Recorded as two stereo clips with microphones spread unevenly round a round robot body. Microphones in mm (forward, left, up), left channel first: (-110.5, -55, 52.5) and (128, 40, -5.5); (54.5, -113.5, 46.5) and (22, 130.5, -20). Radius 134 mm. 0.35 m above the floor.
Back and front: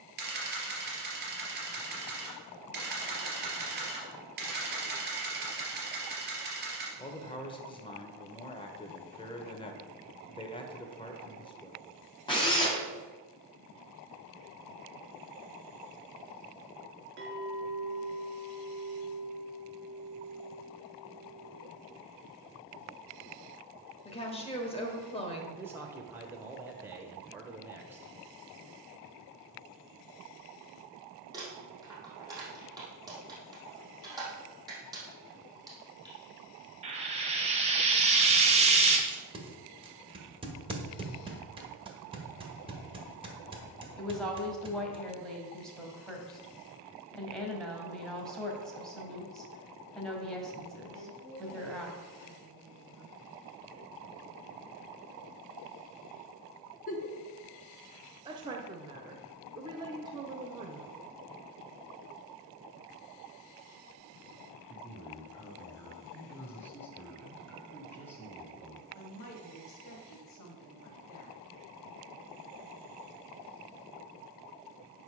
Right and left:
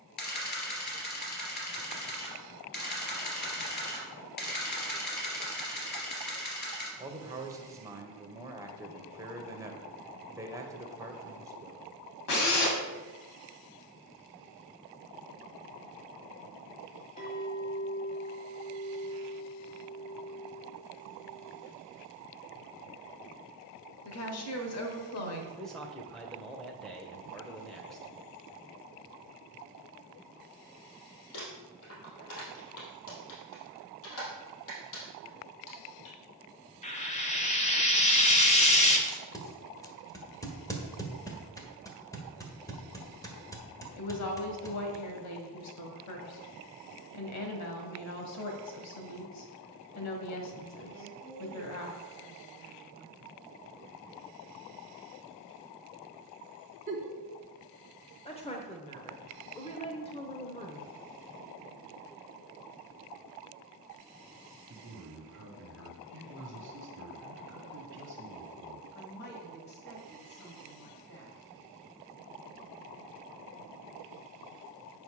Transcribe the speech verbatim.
All the powers of his mind were more active and clearer than ever. They acted apart from his will. The cashier was overflowing. This occupied them all that day and part of the next. It was always the white-haired lady who spoke first, and Annabelle made all sorts of salutes and obeisances with her eye. A trifling matter, relating to a little money. I might have expected something like that.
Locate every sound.
0.2 s a camera shutter: 30° right, 3.5 m
7.0 s a man speaking: 125° left, 1.1 m
12.3 s a drill: 80° right, 2.5 m
17.2 s a clink: 20° right, 3.5 m
24.1 s a woman speaking: 85° right, 1.6 m
25.5 s a man speaking: 45° left, 0.8 m
31.3 s crumpling: 55° right, 4.5 m
36.8 s frying: 15° right, 1.6 m
39.1 s tape being pulled: 10° left, 1.6 m
44.0 s a woman speaking: 65° right, 2 m
50.9 s a woman speaking: 10° right, 3.5 m
56.9 s a giggle: 140° left, 1.3 m
58.2 s a woman speaking: 10° right, 1.0 m
64.7 s a man speaking: 115° left, 2 m
68.9 s a woman speaking: 140° right, 2 m